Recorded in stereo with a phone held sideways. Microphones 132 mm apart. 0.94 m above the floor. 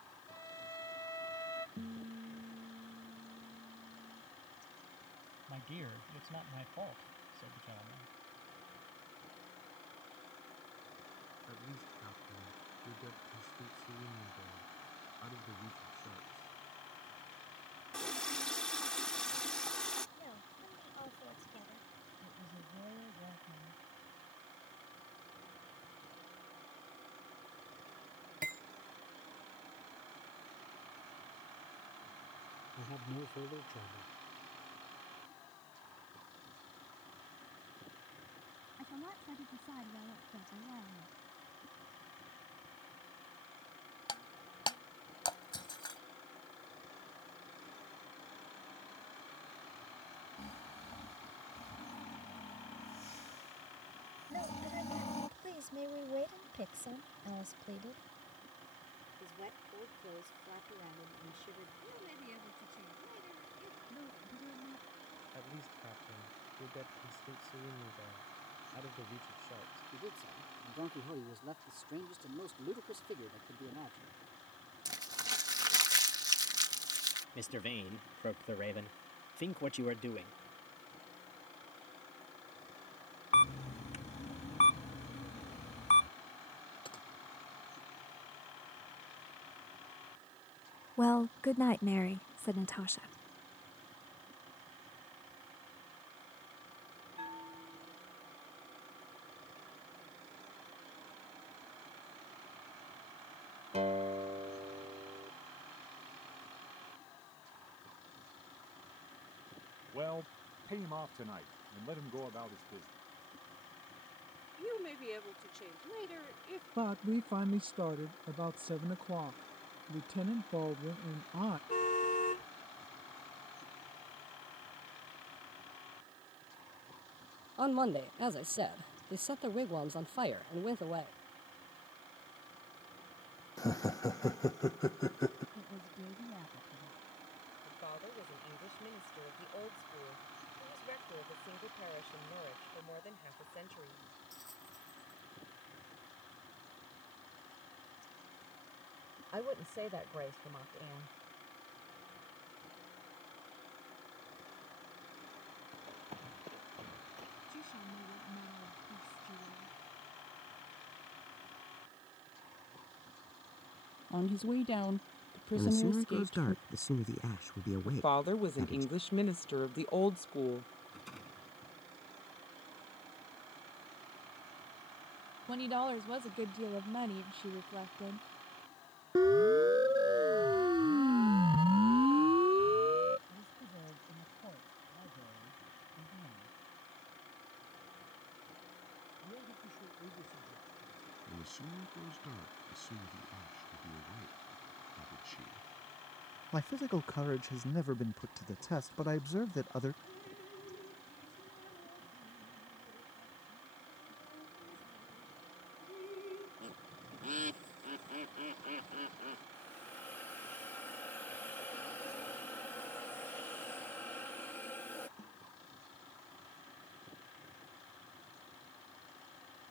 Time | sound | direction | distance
0.3 | a violin | 25° left (ahead or behind) | ?
1.8 | a guitar | 80° right | ?
5.5 | a man speaking | 85° right | ?
11.5 | a man speaking | 25° left (ahead or behind) | ?
17.9 | a running tap | 5° left (ahead or behind) | ?
20.2 | a woman speaking | 55° left (ahead or behind) | ?
22.2 | a woman speaking | 85° right | ?
28.4 | cutlery clinking | 80° right | ?
32.8 | a man speaking | 80° left | ?
38.8 | a woman speaking | 15° right (ahead or behind) | ?
44.1 | breaking glass | 35° left (ahead or behind) | ?
50.4 | snoring | 50° left (ahead or behind) | ?
54.3 | a woman speaking | 80° right | ?
59.2 | a woman speaking | 70° right (ahead or behind) | ?
61.8 | a woman speaking | 85° right | ?
63.9 | a woman speaking | 30° left (ahead or behind) | ?
65.3 | a man speaking | 25° right (ahead or behind) | ?
69.9 | a man speaking | 40° right (ahead or behind) | ?
74.8 | crumpling | 30° right (ahead or behind) | ?
77.3 | a man speaking | 70° left (ahead or behind) | ?
83.3 | a camera shutter | 55° left (ahead or behind) | ?
86.8 | typing on a keyboard | 40° left (ahead or behind) | ?
91.0 | a woman speaking | 15° left (ahead or behind) | ?
97.2 | a bell | 45° right (ahead or behind) | ?
103.7 | a guitar | 55° right (ahead or behind) | ?
109.9 | a man speaking | 30° right (ahead or behind) | ?
114.6 | a woman speaking | 5° left (ahead or behind) | ?
116.8 | a woman speaking | 40° right (ahead or behind) | ?
121.7 | a car horn | 80° left | ?
127.6 | a man speaking | 45° right (ahead or behind) | ?
133.6 | laughter | 25° left (ahead or behind) | ?
135.6 | a woman speaking | 5° right (ahead or behind) | ?
137.7 | a woman speaking | 75° left (ahead or behind) | ?
144.3 | a bell | centre (ahead or behind) | ?
149.3 | a woman speaking | 20° right (ahead or behind) | ?
155.7 | running footsteps | 55° right (ahead or behind) | ?
157.5 | a woman speaking | 75° left (ahead or behind) | ?
164.1 | a woman speaking | 40° left (ahead or behind) | ?
165.6 | a man speaking | 25° left (ahead or behind) | ?
167.8 | a woman speaking | 45° left (ahead or behind) | ?
170.9 | a rattle | centre (ahead or behind) | ?
175.5 | a woman speaking | 40° right (ahead or behind) | ?
179.2 | a siren | 30° right (ahead or behind) | ?
183.3 | a man speaking | 55° left (ahead or behind) | ?
189.2 | a man speaking | 75° left (ahead or behind) | ?
191.3 | a man speaking | centre (ahead or behind) | ?
196.5 | a man speaking | 25° left (ahead or behind) | ?
200.0 | dripping | 85° left | ?
206.6 | a bird | 75° right (ahead or behind) | ?
209.6 | a hiss | 15° left (ahead or behind) | ?
215.2 | a snare drum | 60° left (ahead or behind) | ?